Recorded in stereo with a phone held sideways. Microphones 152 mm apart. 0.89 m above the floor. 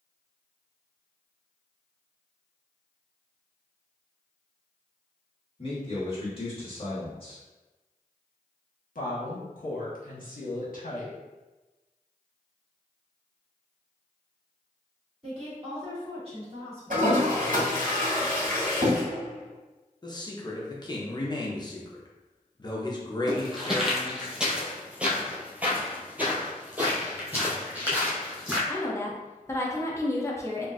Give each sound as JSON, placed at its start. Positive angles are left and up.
{"t": 5.6, "sound": "a man speaking", "side_deg": 40, "distance_m": 1.6}
{"t": 8.9, "sound": "a woman speaking", "side_deg": 75, "distance_m": 1.0}
{"t": 15.2, "sound": "a woman speaking", "side_deg": -45, "distance_m": 2.0}
{"t": 16.9, "sound": "a toilet flushing", "side_deg": -70, "distance_m": 2.0}
{"t": 20.0, "sound": "a man speaking", "side_deg": 30, "distance_m": 0.7}
{"t": 23.3, "sound": "footsteps", "side_deg": 0, "distance_m": 1.3}
{"t": 28.7, "sound": "a woman speaking", "side_deg": 20, "distance_m": 0.6}